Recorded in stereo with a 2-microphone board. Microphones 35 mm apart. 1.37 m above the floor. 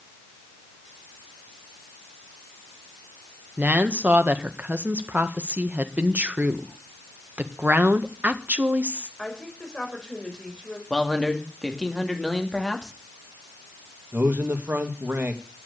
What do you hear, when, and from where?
3.6 s a woman speaking: 50° right (ahead or behind), 1.5 m
9.2 s a woman speaking: 20° left (ahead or behind), 5.5 m
10.9 s a man speaking: 10° left (ahead or behind), 2.5 m
14.1 s a man speaking: 80° right, 2 m